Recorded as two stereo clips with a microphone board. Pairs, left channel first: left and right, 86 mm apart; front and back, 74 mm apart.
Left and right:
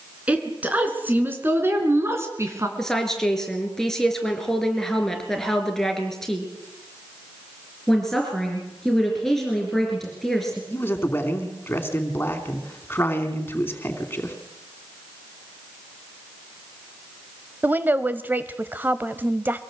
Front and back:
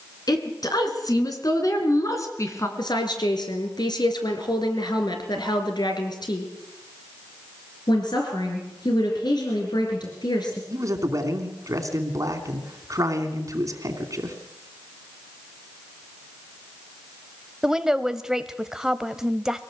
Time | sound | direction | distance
0.3 | a woman speaking | 15° right | 4 m
2.8 | a woman speaking | 5° left | 3.5 m
7.9 | a woman speaking | 5° left | 4 m
10.7 | a man speaking | 150° left | 3 m
17.6 | a woman speaking | 110° right | 0.9 m